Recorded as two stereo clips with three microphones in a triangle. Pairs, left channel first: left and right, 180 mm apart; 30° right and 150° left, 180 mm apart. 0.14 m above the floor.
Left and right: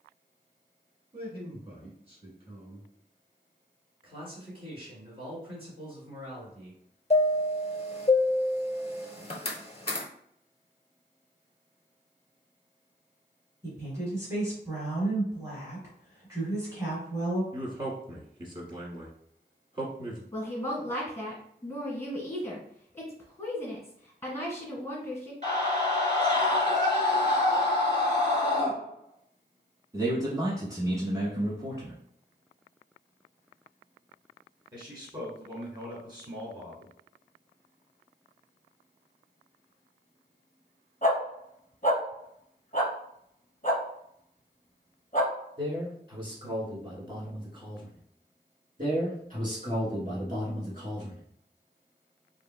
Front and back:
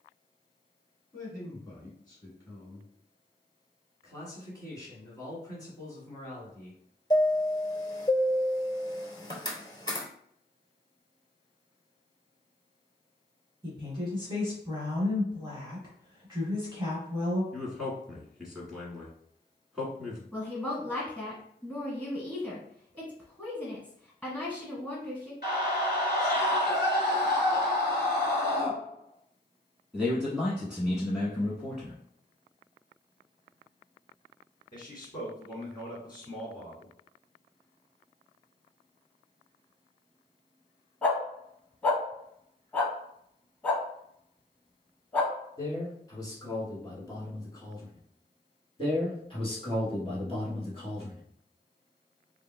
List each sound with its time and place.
1.1 s a man speaking: 80° right, 1.9 m
4.0 s a man speaking: 80° right, 1.6 m
7.1 s a chime: 35° left, 0.6 m
13.6 s a woman speaking: 150° right, 1.6 m
17.5 s a man speaking: 125° right, 1.2 m
20.3 s a woman speaking: 40° left, 1.6 m
25.4 s a scream: 55° right, 1.9 m
29.9 s a man speaking: 130° right, 1.1 m
34.7 s a man speaking: 55° right, 1.2 m
41.0 s a dog barking: 50° left, 0.8 m
45.6 s a man speaking: 75° right, 1.4 m
48.8 s a man speaking: 75° right, 1.8 m